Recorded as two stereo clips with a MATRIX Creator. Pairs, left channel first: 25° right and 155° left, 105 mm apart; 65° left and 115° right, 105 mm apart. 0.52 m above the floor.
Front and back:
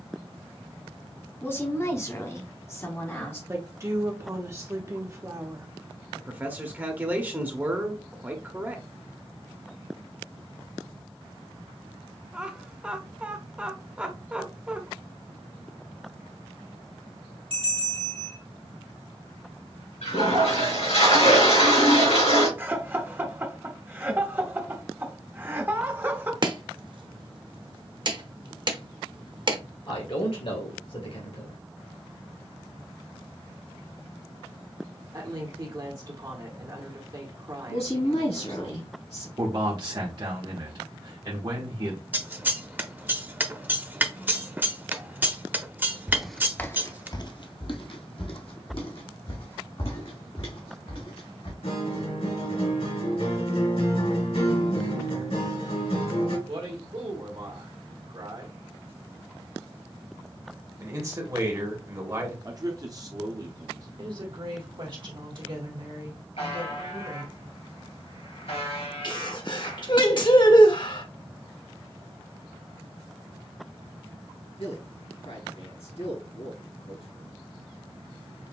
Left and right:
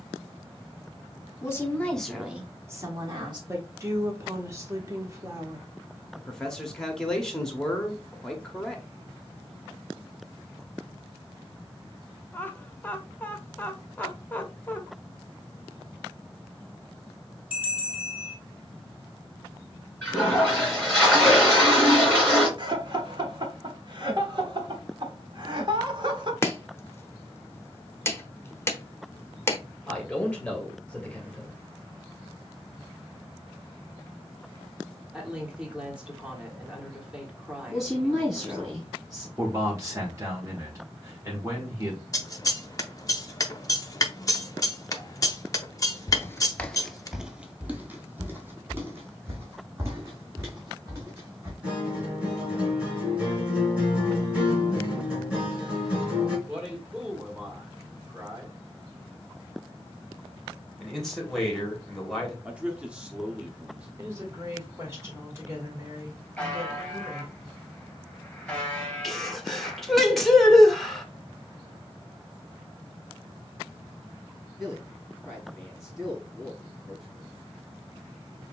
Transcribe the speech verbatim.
Was he miserly? Someone asked. Like dew upon a sleeping flower. The professor's calculations were quite correct. I don't know, said the Caterpillar. At length he glanced upon it, and uttered a faint cry. Was he miserly? Poor Bob sat down in it, and when he had... What a fool am I, he cried. An instant later, in the light... I drifted slowly. It is a grave question altogether, Mary. And at any rate... Lincoln! Billy, cried the man, still warm.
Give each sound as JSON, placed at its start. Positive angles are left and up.
{"t": 1.4, "sound": "a woman speaking", "azimuth_deg": 30, "distance_m": 1.0}
{"t": 3.5, "sound": "a woman speaking", "azimuth_deg": -160, "distance_m": 1.1}
{"t": 6.2, "sound": "a man speaking", "azimuth_deg": 135, "distance_m": 1.0}
{"t": 12.3, "sound": "laughter", "azimuth_deg": 95, "distance_m": 0.7}
{"t": 17.5, "sound": "a bell", "azimuth_deg": 175, "distance_m": 1.8}
{"t": 20.0, "sound": "a toilet flushing", "azimuth_deg": -20, "distance_m": 3.5}
{"t": 22.6, "sound": "laughter", "azimuth_deg": -140, "distance_m": 1.1}
{"t": 26.4, "sound": "chopping", "azimuth_deg": 125, "distance_m": 0.6}
{"t": 29.9, "sound": "a man speaking", "azimuth_deg": -10, "distance_m": 2.5}
{"t": 35.1, "sound": "a woman speaking", "azimuth_deg": 175, "distance_m": 1.4}
{"t": 37.7, "sound": "a woman speaking", "azimuth_deg": -25, "distance_m": 3.0}
{"t": 39.4, "sound": "a man speaking", "azimuth_deg": -170, "distance_m": 1.2}
{"t": 42.1, "sound": "scissors", "azimuth_deg": 95, "distance_m": 0.6}
{"t": 46.1, "sound": "footsteps", "azimuth_deg": 90, "distance_m": 0.5}
{"t": 51.6, "sound": "a guitar", "azimuth_deg": -35, "distance_m": 2.5}
{"t": 56.5, "sound": "a man speaking", "azimuth_deg": 170, "distance_m": 1.7}
{"t": 60.8, "sound": "a man speaking", "azimuth_deg": 150, "distance_m": 1.4}
{"t": 62.5, "sound": "a man speaking", "azimuth_deg": 175, "distance_m": 0.8}
{"t": 64.0, "sound": "a woman speaking", "azimuth_deg": -175, "distance_m": 2.0}
{"t": 66.4, "sound": "a buzzer", "azimuth_deg": -15, "distance_m": 2.5}
{"t": 69.0, "sound": "a sneeze", "azimuth_deg": -20, "distance_m": 0.9}
{"t": 74.6, "sound": "a man speaking", "azimuth_deg": -25, "distance_m": 3.0}